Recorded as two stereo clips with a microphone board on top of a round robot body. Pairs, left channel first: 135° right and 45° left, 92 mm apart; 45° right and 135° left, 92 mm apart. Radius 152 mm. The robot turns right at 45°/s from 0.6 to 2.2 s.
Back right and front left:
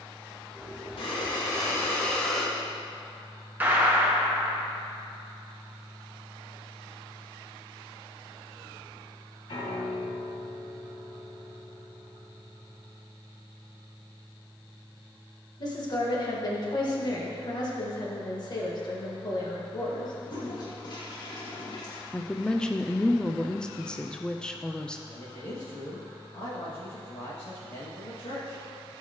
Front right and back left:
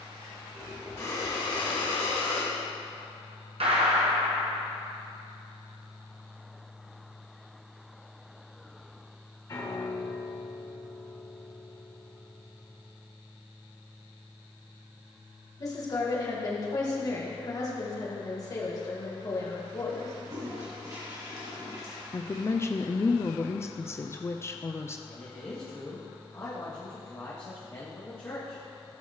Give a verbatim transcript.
Missus Garbutt had been twice married. Her husbands had been sailors during the Napoleonic Wars. I could mention innumerable instances which, although... And it is true, my lodgings oblige such men from the church.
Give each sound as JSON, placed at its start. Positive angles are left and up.
{"t": 1.0, "sound": "breathing", "azimuth_deg": -110, "distance_m": 2.0}
{"t": 3.6, "sound": "a gunshot", "azimuth_deg": 115, "distance_m": 1.2}
{"t": 9.5, "sound": "a piano", "azimuth_deg": -95, "distance_m": 3.0}
{"t": 15.6, "sound": "a woman speaking", "azimuth_deg": -95, "distance_m": 2.0}
{"t": 20.2, "sound": "a toilet flushing", "azimuth_deg": -175, "distance_m": 3.0}
{"t": 22.1, "sound": "a woman speaking", "azimuth_deg": -60, "distance_m": 0.6}
{"t": 25.1, "sound": "a man speaking", "azimuth_deg": -105, "distance_m": 2.5}